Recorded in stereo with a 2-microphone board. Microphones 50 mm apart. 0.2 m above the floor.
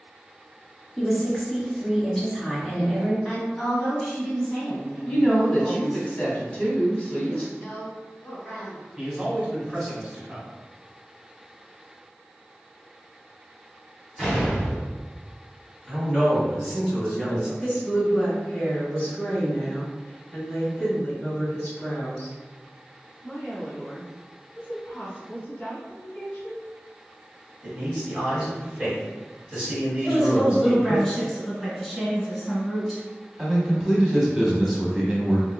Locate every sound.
1.0 s a woman speaking: 10° left (ahead or behind), 1.3 m
3.2 s a woman speaking: 5° right (ahead or behind), 1.4 m
5.0 s a woman speaking: 25° left (ahead or behind), 1.2 m
7.5 s a woman speaking: 35° left (ahead or behind), 1.3 m
9.0 s a man speaking: centre (ahead or behind), 1.1 m
14.2 s an explosion: 5° right (ahead or behind), 1.6 m
15.9 s a man speaking: 5° right (ahead or behind), 1.6 m
17.6 s a woman speaking: 25° left (ahead or behind), 1.5 m
23.2 s a woman speaking: 25° left (ahead or behind), 1.6 m
27.6 s a man speaking: 5° right (ahead or behind), 1.6 m
30.0 s a woman speaking: centre (ahead or behind), 1.4 m
33.4 s a man speaking: 5° right (ahead or behind), 0.9 m